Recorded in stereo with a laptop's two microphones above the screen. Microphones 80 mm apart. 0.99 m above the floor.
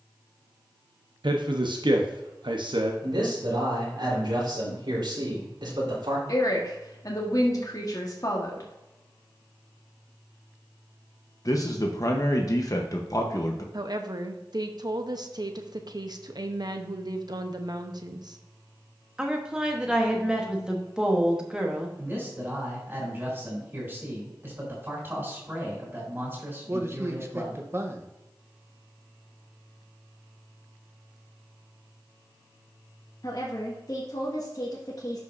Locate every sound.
1.2 s a man speaking: 75° right (ahead or behind), 1.0 m
3.0 s a man speaking: 65° right (ahead or behind), 4 m
6.3 s a woman speaking: 50° left (ahead or behind), 1.4 m
11.4 s a man speaking: 45° left (ahead or behind), 0.9 m
13.7 s a woman speaking: 60° right (ahead or behind), 0.9 m
19.2 s a woman speaking: 10° right (ahead or behind), 1.1 m
22.0 s a man speaking: 25° right (ahead or behind), 3 m
26.7 s a man speaking: 30° right (ahead or behind), 0.9 m
33.2 s a woman speaking: 50° left (ahead or behind), 1.5 m